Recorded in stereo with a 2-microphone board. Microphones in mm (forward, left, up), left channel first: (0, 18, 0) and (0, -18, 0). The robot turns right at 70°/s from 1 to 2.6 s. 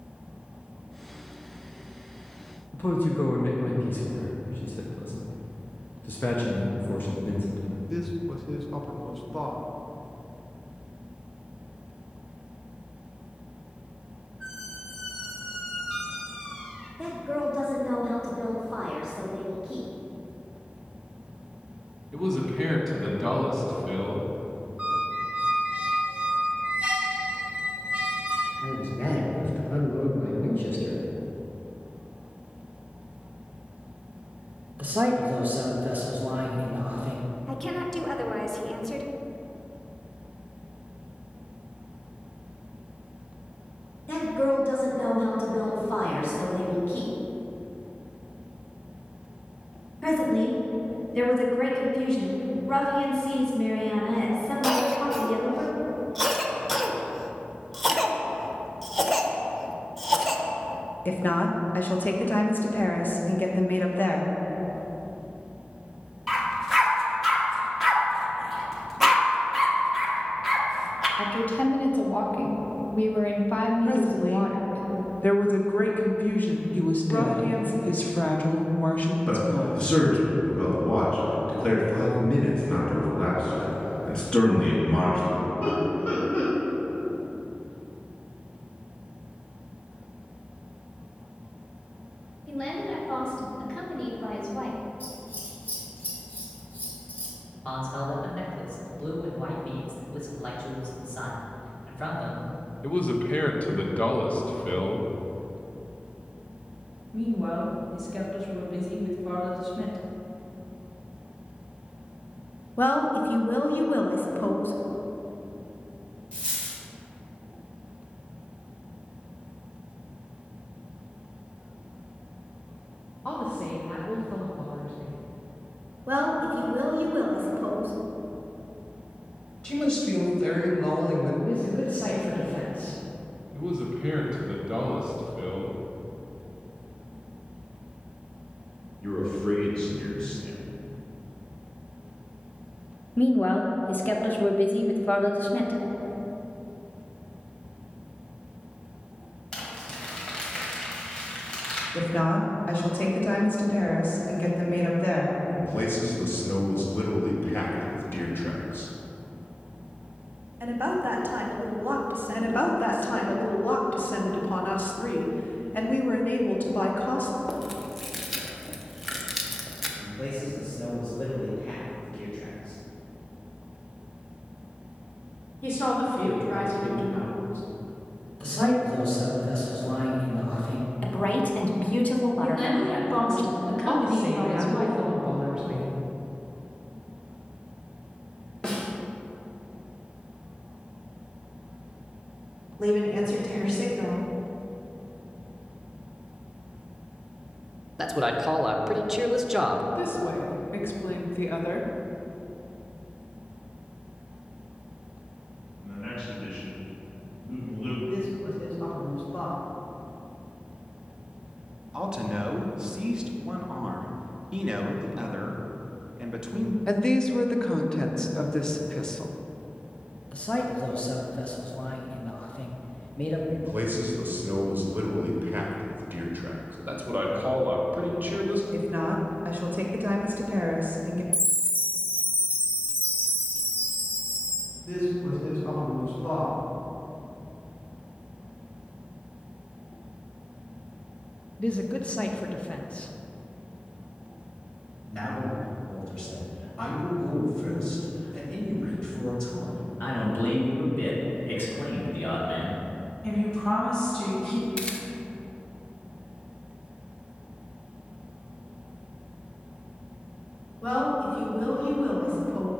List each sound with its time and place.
2.7 s a man speaking: 60° left (ahead or behind), 0.6 m
7.9 s a man speaking: centre (ahead or behind), 0.6 m
14.4 s a squeak: 10° left (ahead or behind), 1.1 m
17.0 s a woman speaking: 10° left (ahead or behind), 0.7 m
22.1 s a man speaking: 10° left (ahead or behind), 1.4 m
24.8 s a squeak: 25° right (ahead or behind), 0.7 m
28.6 s a man speaking: 60° left (ahead or behind), 1.2 m
34.8 s a man speaking: 45° right (ahead or behind), 0.6 m
37.5 s a woman speaking: 5° left (ahead or behind), 0.7 m
44.1 s a woman speaking: 75° left (ahead or behind), 1.5 m
50.0 s a woman speaking: 15° left (ahead or behind), 1.3 m
54.6 s a cough: centre (ahead or behind), 0.7 m
61.0 s a woman speaking: 55° left (ahead or behind), 0.7 m
66.3 s a dog barking: 5° left (ahead or behind), 0.8 m
71.2 s a woman speaking: 50° left (ahead or behind), 0.8 m
73.8 s a woman speaking: 55° left (ahead or behind), 0.5 m
76.7 s a woman speaking: 45° left (ahead or behind), 0.8 m
79.3 s a man speaking: 25° left (ahead or behind), 2.0 m
85.6 s laughter: 65° left (ahead or behind), 1.1 m
92.5 s a woman speaking: 30° left (ahead or behind), 1.6 m
95.0 s scissors: 55° left (ahead or behind), 1.4 m
97.7 s a man speaking: 40° left (ahead or behind), 1.6 m
102.8 s a man speaking: 40° left (ahead or behind), 0.6 m
107.1 s a woman speaking: centre (ahead or behind), 1.2 m
112.8 s a woman speaking: 65° left (ahead or behind), 0.6 m
116.3 s a dropped coin: 35° left (ahead or behind), 1.4 m
123.2 s a woman speaking: 50° left (ahead or behind), 0.7 m
126.1 s a woman speaking: 70° right (ahead or behind), 0.8 m
129.6 s a woman speaking: 30° left (ahead or behind), 1.4 m
131.4 s a man speaking: 45° left (ahead or behind), 0.6 m
133.5 s a man speaking: 15° right (ahead or behind), 0.7 m
139.0 s a man speaking: 25° left (ahead or behind), 1.3 m
143.2 s a woman speaking: 55° left (ahead or behind), 0.7 m
149.5 s crumpling: 30° left (ahead or behind), 1.5 m
151.9 s a woman speaking: 55° left (ahead or behind), 1.3 m
155.5 s a man speaking: 70° left (ahead or behind), 1.1 m
160.6 s a woman speaking: 70° right (ahead or behind), 0.8 m
162.3 s a woman speaking: 50° left (ahead or behind), 0.8 m
167.5 s chewing: centre (ahead or behind), 0.6 m
170.0 s a man speaking: 35° left (ahead or behind), 0.9 m
175.6 s a woman speaking: 80° left, 1.8 m
178.4 s a man speaking: 40° left (ahead or behind), 2 m
181.0 s a woman speaking: 40° left (ahead or behind), 0.8 m
182.4 s a woman speaking: 20° left (ahead or behind), 1.4 m
183.9 s a woman speaking: 20° right (ahead or behind), 0.6 m
188.6 s a snare drum: 20° left (ahead or behind), 1.0 m
192.8 s a woman speaking: 20° left (ahead or behind), 0.8 m
198.0 s a man speaking: 15° right (ahead or behind), 0.5 m
199.9 s a woman speaking: 80° left, 0.7 m
205.8 s a man speaking: 55° left (ahead or behind), 1.6 m
208.1 s a man speaking: 50° left (ahead or behind), 1.5 m
211.9 s a man speaking: 20° right (ahead or behind), 0.6 m
216.9 s a woman speaking: 15° left (ahead or behind), 0.5 m
220.3 s a man speaking: 30° left (ahead or behind), 0.6 m
223.5 s a man speaking: 60° right (ahead or behind), 0.9 m
226.9 s a man speaking: 50° right (ahead or behind), 0.8 m
228.7 s a woman speaking: 60° right (ahead or behind), 0.6 m
231.3 s a chime: 60° left (ahead or behind), 1.3 m
234.8 s a man speaking: 70° left (ahead or behind), 1.9 m
241.6 s a man speaking: 30° left (ahead or behind), 0.5 m
245.1 s a man speaking: 25° left (ahead or behind), 1.9 m
250.0 s a man speaking: 70° left (ahead or behind), 1.4 m
253.2 s a woman speaking: 25° left (ahead or behind), 1.8 m
254.8 s a camera shutter: 30° left (ahead or behind), 0.6 m
260.8 s a woman speaking: 40° left (ahead or behind), 1.9 m